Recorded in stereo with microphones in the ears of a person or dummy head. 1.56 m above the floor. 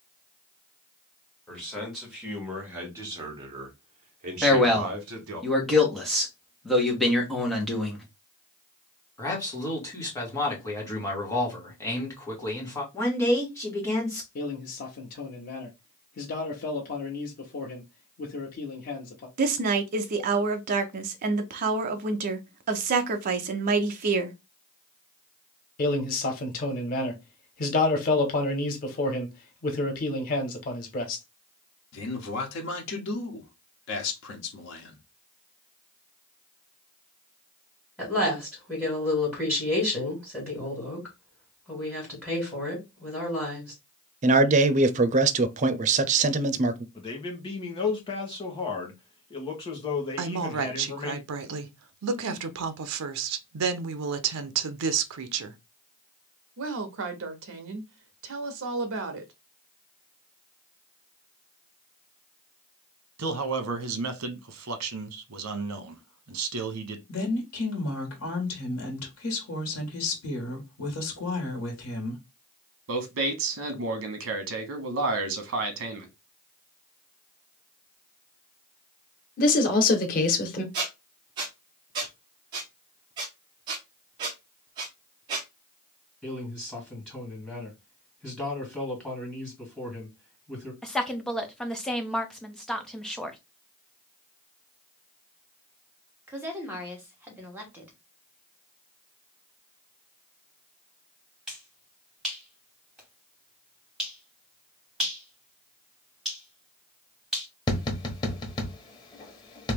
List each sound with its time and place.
1.5 s a man speaking: 5° left (ahead or behind), 2.0 m; by 5.4 s 70° right (ahead or behind), 1.3 m
4.4 s a man speaking: centre (ahead or behind), 1.3 m
9.2 s a man speaking: 20° left (ahead or behind), 1.7 m
12.9 s a woman speaking: 15° left (ahead or behind), 1.7 m
14.3 s a man speaking: 50° left (ahead or behind), 0.9 m
19.4 s a woman speaking: 45° right (ahead or behind), 0.7 m
25.8 s a man speaking: 45° left (ahead or behind), 1.4 m
31.9 s a man speaking: 70° left (ahead or behind), 1.2 m
38.0 s a woman speaking: 10° left (ahead or behind), 2 m
44.2 s a man speaking: 35° right (ahead or behind), 0.5 m
47.0 s a man speaking: 30° left (ahead or behind), 1.3 m
50.2 s a woman speaking: 75° right (ahead or behind), 0.6 m
56.6 s a woman speaking: 65° right (ahead or behind), 1.0 m
63.2 s a man speaking: 90° right, 0.9 m
67.1 s a woman speaking: 85° left, 1.8 m
72.9 s a man speaking: 65° right (ahead or behind), 1.1 m
79.4 s a woman speaking: 50° left (ahead or behind), 1.3 m
80.7 s a squeak: 25° right (ahead or behind), 0.6 m
86.2 s a man speaking: 5° left (ahead or behind), 2.5 m
90.8 s a woman speaking: 5° left (ahead or behind), 0.7 m
96.3 s a woman speaking: 10° right (ahead or behind), 1.4 m
101.5 s a finger snap: centre (ahead or behind), 2 m
107.7 s tapping: 25° left (ahead or behind), 1.0 m